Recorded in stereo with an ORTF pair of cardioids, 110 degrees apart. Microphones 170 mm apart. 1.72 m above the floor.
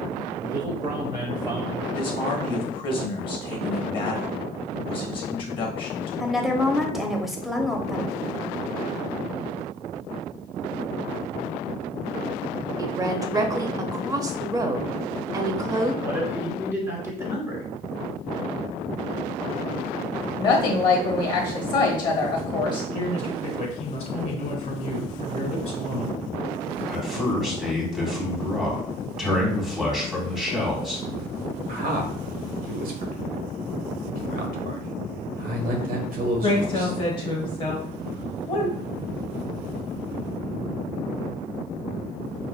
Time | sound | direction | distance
0.4 | a man speaking | 25° right | 0.7 m
1.9 | a man speaking | 30° left | 1.3 m
6.2 | a woman speaking | straight ahead | 0.9 m
12.8 | a woman speaking | 20° right | 0.5 m
16.0 | a man speaking | 15° right | 2 m
20.4 | a woman speaking | 30° left | 1.5 m
22.9 | a man speaking | 40° left | 1.7 m
26.9 | a man speaking | 5° right | 2 m
31.7 | a man speaking | 65° right | 1.2 m
36.4 | a woman speaking | 30° left | 1.1 m